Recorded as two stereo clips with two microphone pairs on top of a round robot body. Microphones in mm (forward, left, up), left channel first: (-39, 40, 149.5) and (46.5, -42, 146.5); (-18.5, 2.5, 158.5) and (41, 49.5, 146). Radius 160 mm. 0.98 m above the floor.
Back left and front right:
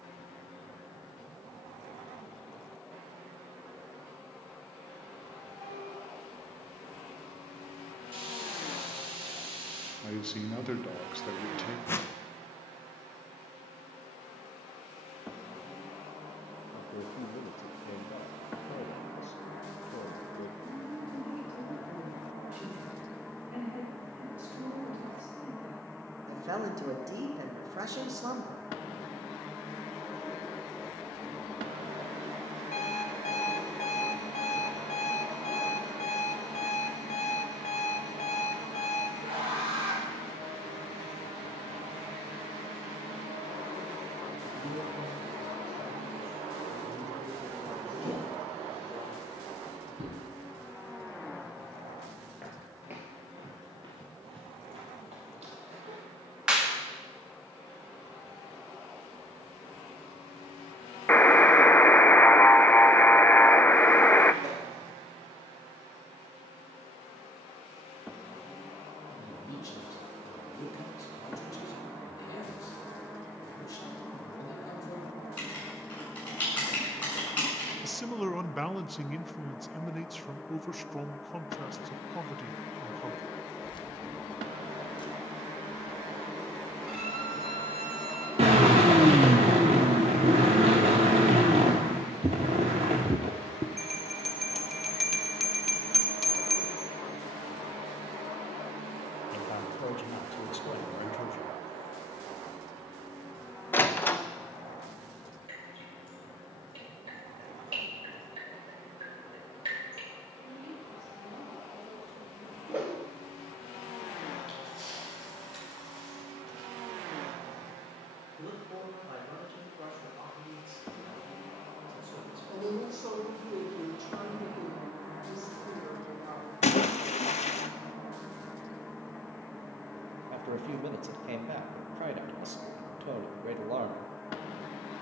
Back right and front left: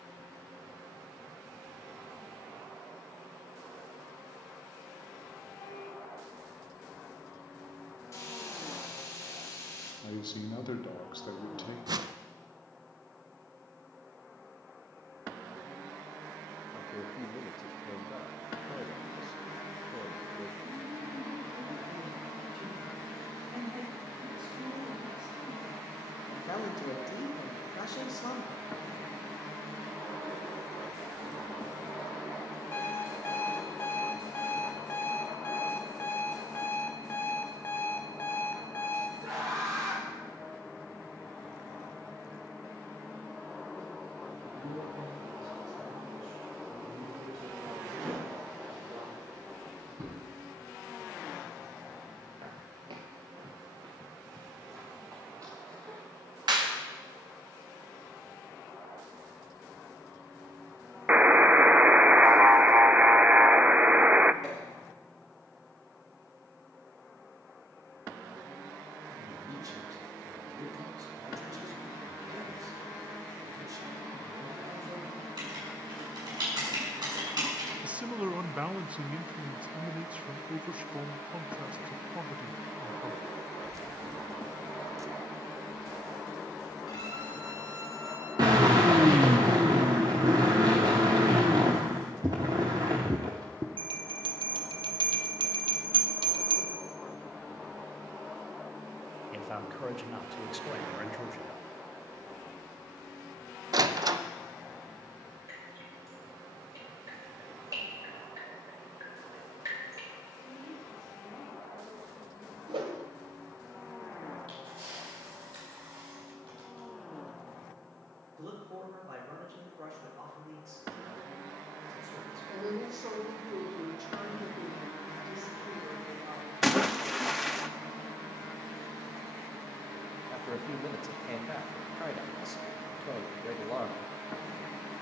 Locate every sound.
5.6 s a piano: 105° right, 3 m
8.1 s frying: 90° right, 1.9 m
10.0 s a man speaking: 140° right, 1.2 m
11.9 s a whoosh: 65° left, 0.5 m
16.7 s a man speaking: 125° left, 0.6 m
20.6 s a woman speaking: 35° left, 3.5 m
26.3 s a man speaking: 105° right, 1.6 m
32.7 s an alarm clock: 160° left, 1.1 m
39.2 s a scream: straight ahead, 4.5 m
44.4 s a man speaking: 5° left, 4 m
48.0 s a drawer: 5° right, 5.5 m
52.4 s footsteps: 45° left, 1.5 m; by 56.0 s 15° right, 3 m
56.5 s a clap: 40° left, 1.9 m
61.1 s a buzzer: 70° left, 0.6 m
64.4 s a pop: 50° right, 5 m
69.1 s a man speaking: 75° left, 2.5 m
75.4 s writing: 60° left, 6.5 m
77.8 s a man speaking: 40° left, 0.6 m
83.6 s keys jangling: 85° left, 0.7 m
86.9 s a violin: 120° right, 8 m
88.4 s a drill: 15° right, 0.6 m
93.8 s a bell: 45° left, 0.5 m
99.3 s a man speaking: 125° left, 1.2 m
103.7 s a door slam: 60° left, 0.7 m
105.5 s dripping: straight ahead, 6.5 m
110.4 s a woman speaking: 60° right, 6 m
112.7 s a whoosh: 35° left, 1.7 m
114.5 s a camera shutter: 45° left, 6.5 m
118.4 s a man speaking: straight ahead, 4 m
122.5 s a woman speaking: 10° left, 3 m
126.6 s a splash: 125° left, 0.8 m
130.3 s a man speaking: 50° right, 1.2 m